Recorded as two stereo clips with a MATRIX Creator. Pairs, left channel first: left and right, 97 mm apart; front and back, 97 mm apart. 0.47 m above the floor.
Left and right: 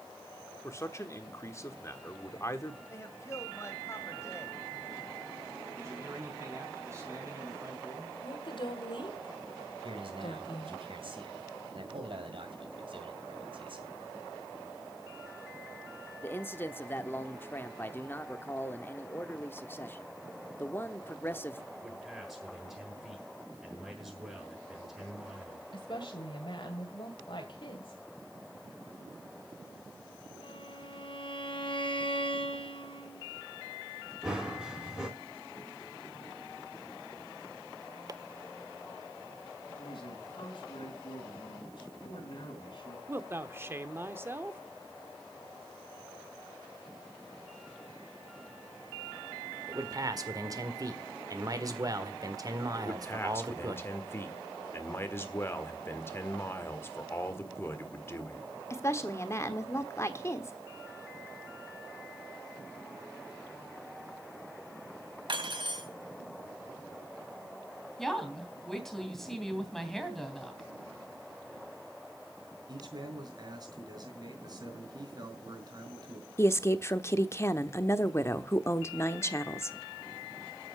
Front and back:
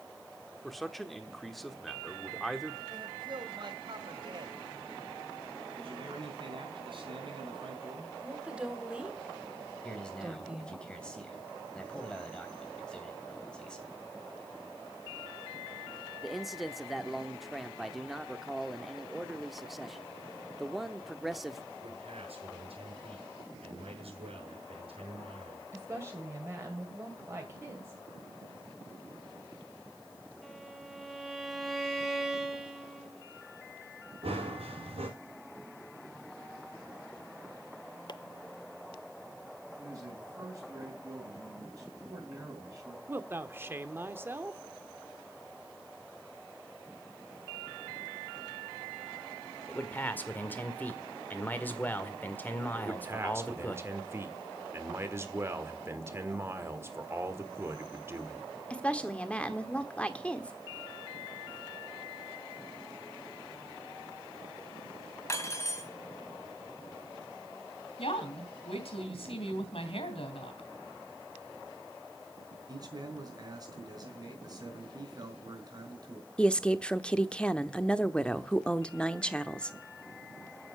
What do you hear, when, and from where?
0.6 s a man speaking: 85° left, 1.1 m
2.9 s a man speaking: 145° left, 2 m
5.8 s a man speaking: 150° right, 5 m
8.2 s a woman speaking: 100° left, 1.9 m
9.8 s a man speaking: 80° right, 3 m
16.2 s a man speaking: 95° left, 0.7 m
21.7 s a man speaking: 175° right, 6.5 m
25.7 s a woman speaking: 120° left, 2 m
30.4 s a violin: 90° left, 3 m
34.2 s running footsteps: 175° right, 6.5 m
38.1 s chopping: 40° right, 0.7 m
39.8 s a man speaking: 125° left, 4 m
43.1 s a man speaking: 135° right, 0.9 m
49.7 s a man speaking: 65° right, 1.6 m
52.8 s a man speaking: 135° left, 1.6 m
58.7 s a woman speaking: 65° left, 1.3 m
65.3 s cutlery clinking: 60° right, 2 m
68.0 s a woman speaking: straight ahead, 2.5 m
72.7 s a man speaking: 135° right, 4.5 m
76.4 s a woman speaking: 70° left, 0.8 m